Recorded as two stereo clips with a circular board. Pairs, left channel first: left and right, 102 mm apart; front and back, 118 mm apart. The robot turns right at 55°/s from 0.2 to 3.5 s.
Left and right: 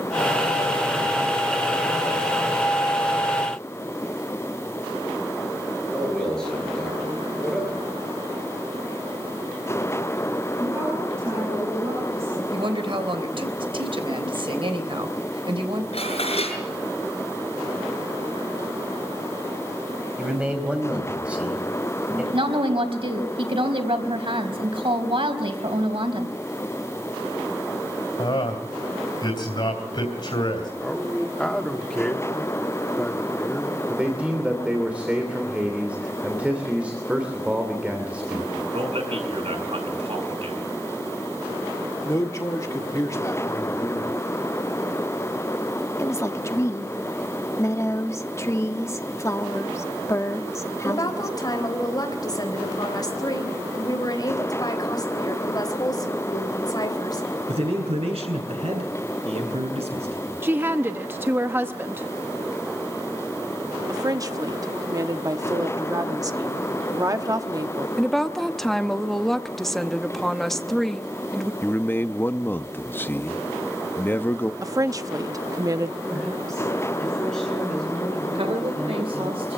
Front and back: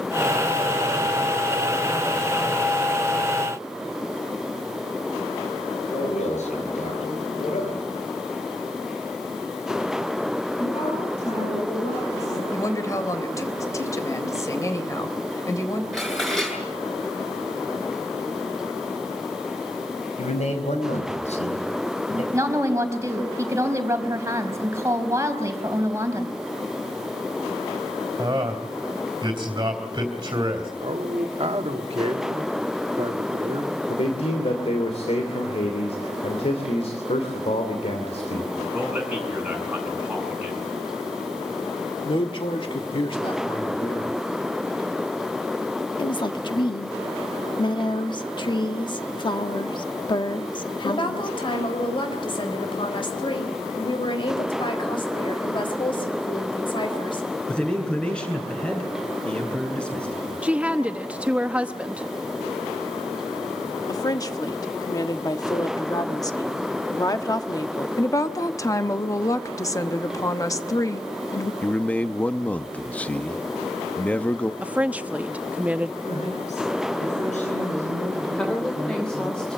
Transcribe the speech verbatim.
Wondered how long it took to teach a man to sing anyhow, and he wondered. He remained wondering, see. Not knowing what to do, he could only rub her hands and call wildly for Onawandah. Ah, it's not picturesque. I don't care. They deemed that they were saved from Hades, and Tiphys first of all began to speak. Don't let me hear that kind of talk. No charge could pierce that. It was like a dream. Meadows, trees, flowers, birds, houses. About that time, a little luck descended upon us three, and we were enabled to buy costlier but less wholesome food than ciphers. With an inclination of the head, the emperor dismissed it. She handed it to her husband. A French fleet, commanded by Philip and Ravenstein, arrived off Naples. And about that time, a little luck descended upon us three. You remained one month at sea, never go. A French fleet commanded.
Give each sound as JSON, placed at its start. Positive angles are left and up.
{"t": 5.9, "sound": "a man speaking", "azimuth_deg": 5, "distance_m": 9.5}
{"t": 10.6, "sound": "a woman speaking", "azimuth_deg": -25, "distance_m": 8.0}
{"t": 12.5, "sound": "a woman speaking", "azimuth_deg": -60, "distance_m": 3.5}
{"t": 15.9, "sound": "dishes clattering", "azimuth_deg": 90, "distance_m": 6.5}
{"t": 20.2, "sound": "a man speaking", "azimuth_deg": -10, "distance_m": 5.0}
{"t": 22.3, "sound": "a woman speaking", "azimuth_deg": -115, "distance_m": 3.5}
{"t": 28.2, "sound": "a man speaking", "azimuth_deg": 125, "distance_m": 3.0}
{"t": 30.8, "sound": "a man speaking", "azimuth_deg": 165, "distance_m": 1.4}
{"t": 33.9, "sound": "a man speaking", "azimuth_deg": -15, "distance_m": 3.0}
{"t": 38.7, "sound": "a man speaking", "azimuth_deg": -100, "distance_m": 7.0}
{"t": 42.0, "sound": "a man speaking", "azimuth_deg": 35, "distance_m": 1.5}
{"t": 46.0, "sound": "a woman speaking", "azimuth_deg": 35, "distance_m": 1.1}
{"t": 50.8, "sound": "a woman speaking", "azimuth_deg": 45, "distance_m": 4.0}
{"t": 57.5, "sound": "a man speaking", "azimuth_deg": -80, "distance_m": 7.0}
{"t": 60.4, "sound": "a woman speaking", "azimuth_deg": -115, "distance_m": 1.0}
{"t": 63.9, "sound": "a woman speaking", "azimuth_deg": -45, "distance_m": 1.1}
{"t": 68.0, "sound": "a woman speaking", "azimuth_deg": 5, "distance_m": 1.0}
{"t": 71.6, "sound": "a man speaking", "azimuth_deg": 60, "distance_m": 0.6}
{"t": 74.6, "sound": "a woman speaking", "azimuth_deg": -110, "distance_m": 0.7}
{"t": 76.0, "sound": "a woman speaking", "azimuth_deg": 5, "distance_m": 8.5}
{"t": 78.3, "sound": "a woman speaking", "azimuth_deg": -80, "distance_m": 2.5}